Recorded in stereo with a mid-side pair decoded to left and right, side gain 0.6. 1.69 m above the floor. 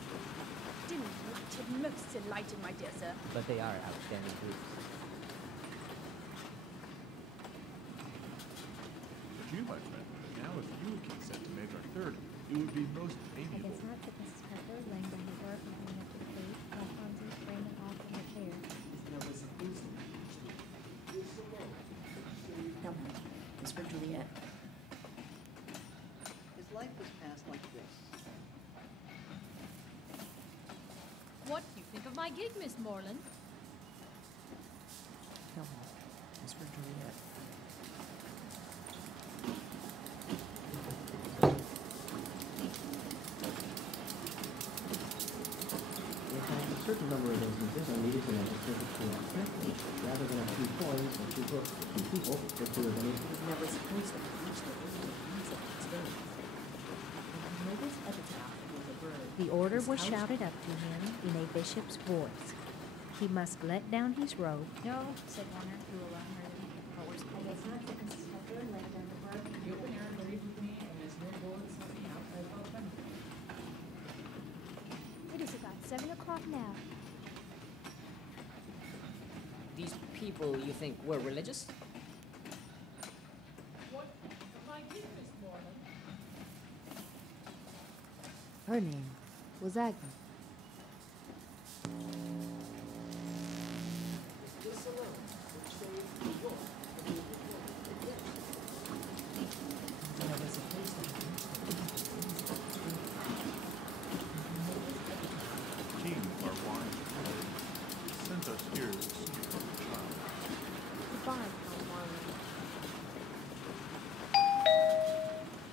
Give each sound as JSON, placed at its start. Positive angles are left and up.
{"t": 0.9, "sound": "a woman speaking", "azimuth_deg": -5, "distance_m": 1.3}
{"t": 3.2, "sound": "a man speaking", "azimuth_deg": -65, "distance_m": 0.8}
{"t": 9.4, "sound": "a man speaking", "azimuth_deg": -45, "distance_m": 1.2}
{"t": 13.5, "sound": "a woman speaking", "azimuth_deg": 60, "distance_m": 1.2}
{"t": 18.8, "sound": "a woman speaking", "azimuth_deg": 65, "distance_m": 3.5}
{"t": 20.7, "sound": "a man speaking", "azimuth_deg": -35, "distance_m": 7.5}
{"t": 22.8, "sound": "a woman speaking", "azimuth_deg": -30, "distance_m": 4.0}
{"t": 26.6, "sound": "a man speaking", "azimuth_deg": 40, "distance_m": 4.0}
{"t": 31.4, "sound": "a woman speaking", "azimuth_deg": 30, "distance_m": 1.7}
{"t": 35.5, "sound": "a woman speaking", "azimuth_deg": -50, "distance_m": 1.5}
{"t": 40.7, "sound": "a doorbell", "azimuth_deg": -5, "distance_m": 0.6}
{"t": 46.3, "sound": "a man speaking", "azimuth_deg": 40, "distance_m": 3.0}
{"t": 53.2, "sound": "a woman speaking", "azimuth_deg": 20, "distance_m": 3.5}
{"t": 59.4, "sound": "a woman speaking", "azimuth_deg": 60, "distance_m": 0.6}
{"t": 64.8, "sound": "a woman speaking", "azimuth_deg": 45, "distance_m": 2.0}
{"t": 67.3, "sound": "a woman speaking", "azimuth_deg": -25, "distance_m": 6.5}
{"t": 69.6, "sound": "a woman speaking", "azimuth_deg": -25, "distance_m": 9.0}
{"t": 75.3, "sound": "a woman speaking", "azimuth_deg": 60, "distance_m": 0.8}
{"t": 79.7, "sound": "a man speaking", "azimuth_deg": 35, "distance_m": 2.0}
{"t": 83.9, "sound": "a woman speaking", "azimuth_deg": 40, "distance_m": 7.5}
{"t": 88.7, "sound": "a woman speaking", "azimuth_deg": 5, "distance_m": 0.6}
{"t": 91.8, "sound": "a microwave", "azimuth_deg": -15, "distance_m": 0.9}
{"t": 94.3, "sound": "a man speaking", "azimuth_deg": 55, "distance_m": 5.5}
{"t": 100.0, "sound": "a woman speaking", "azimuth_deg": -25, "distance_m": 7.5}
{"t": 105.8, "sound": "a man speaking", "azimuth_deg": 0, "distance_m": 2.5}
{"t": 111.1, "sound": "a woman speaking", "azimuth_deg": 10, "distance_m": 0.9}
{"t": 114.3, "sound": "a doorbell", "azimuth_deg": 55, "distance_m": 0.9}